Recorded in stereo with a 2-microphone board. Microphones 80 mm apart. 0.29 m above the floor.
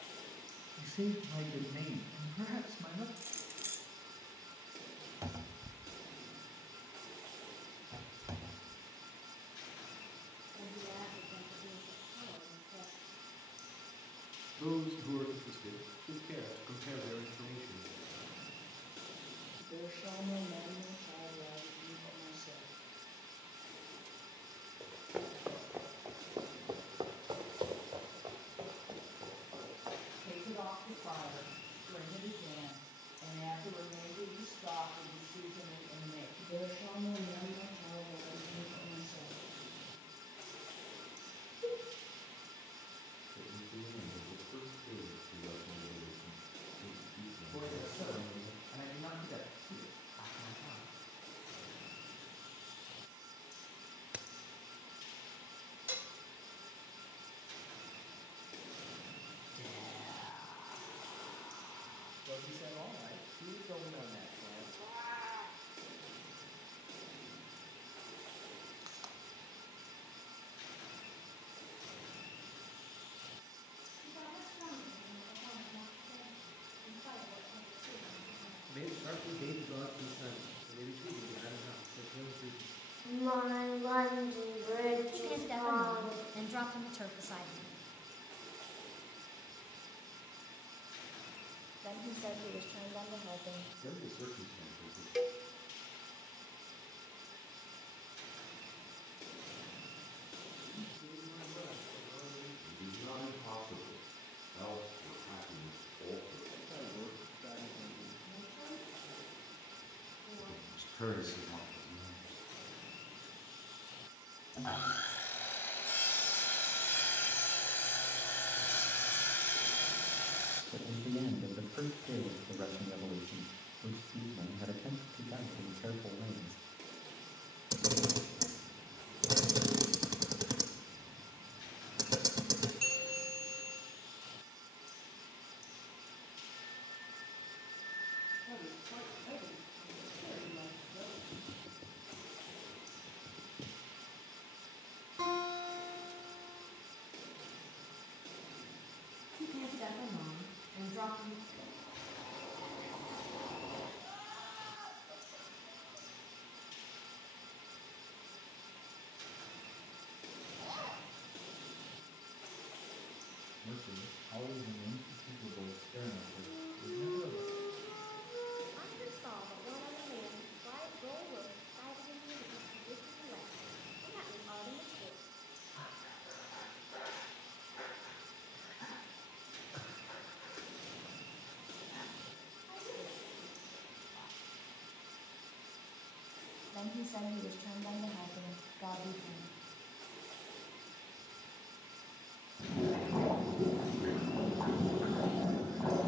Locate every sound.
0.8 s a man speaking: 40° right (ahead or behind), 2.5 m
3.2 s keys jangling: 30° right (ahead or behind), 0.6 m
5.2 s a cupboard door: 40° right (ahead or behind), 0.5 m
10.6 s a woman speaking: 35° right (ahead or behind), 4.5 m
14.6 s a man speaking: 10° right (ahead or behind), 2.0 m
19.6 s a woman speaking: 5° left (ahead or behind), 5 m
24.8 s running footsteps: centre (ahead or behind), 2.5 m; by 30.0 s 55° right (ahead or behind), 4.5 m
30.2 s a woman speaking: 25° left (ahead or behind), 6 m
36.4 s a woman speaking: 40° left (ahead or behind), 7 m
41.6 s a cowbell: 35° left (ahead or behind), 3 m
43.4 s a man speaking: 70° left (ahead or behind), 6 m
47.5 s a man speaking: 40° left (ahead or behind), 2.5 m
54.1 s a crack: 15° right (ahead or behind), 0.7 m
55.9 s dishes clattering: 25° right (ahead or behind), 0.8 m
59.5 s whispering: 20° left (ahead or behind), 2.5 m
62.3 s a man speaking: 40° right (ahead or behind), 2 m
64.8 s a cat meowing: 50° right (ahead or behind), 2 m
68.8 s a pop: 55° right (ahead or behind), 1.3 m
74.0 s a woman speaking: 55° left (ahead or behind), 7.5 m
78.7 s a man speaking: 5° right (ahead or behind), 3.5 m
83.0 s singing: 20° right (ahead or behind), 2.5 m
85.1 s a woman speaking: 5° right (ahead or behind), 1.9 m
91.8 s a woman speaking: 20° right (ahead or behind), 1.4 m
93.8 s a man speaking: 75° left (ahead or behind), 8 m
95.2 s a cowbell: 5° right (ahead or behind), 1.0 m
100.7 s a man speaking: 25° left (ahead or behind), 3.5 m
102.6 s a man speaking: 70° left (ahead or behind), 4.5 m
106.5 s a man speaking: 40° left (ahead or behind), 5 m
108.2 s a woman speaking: 50° left (ahead or behind), 5.5 m
110.4 s a man speaking: 55° left (ahead or behind), 3 m
114.5 s sawing: 25° left (ahead or behind), 0.8 m
120.7 s a man speaking: 30° right (ahead or behind), 1.8 m
127.7 s a camera shutter: 55° right (ahead or behind), 1.0 m
132.8 s a bell: 5° left (ahead or behind), 3.5 m
136.5 s a flute: 50° left (ahead or behind), 3 m
138.5 s a woman speaking: 50° left (ahead or behind), 2.5 m
141.2 s footsteps: 65° right (ahead or behind), 2.5 m; by 143.8 s 30° right (ahead or behind), 2 m
145.2 s a guitar: 50° right (ahead or behind), 4 m
149.4 s a woman speaking: 25° right (ahead or behind), 2.5 m
151.5 s boiling: 70° left (ahead or behind), 7 m
154.0 s crying: 15° right (ahead or behind), 2.5 m
160.6 s a zipper: 55° right (ahead or behind), 1.3 m
163.6 s a man speaking: 25° left (ahead or behind), 6.5 m
166.4 s a flute: 80° left, 1.4 m
168.8 s a woman speaking: 20° right (ahead or behind), 1.5 m
175.7 s breathing: 45° left (ahead or behind), 2.5 m
182.7 s a woman speaking: 50° left (ahead or behind), 2.0 m
186.7 s a woman speaking: 25° left (ahead or behind), 2.5 m
192.6 s boiling: 10° left (ahead or behind), 8 m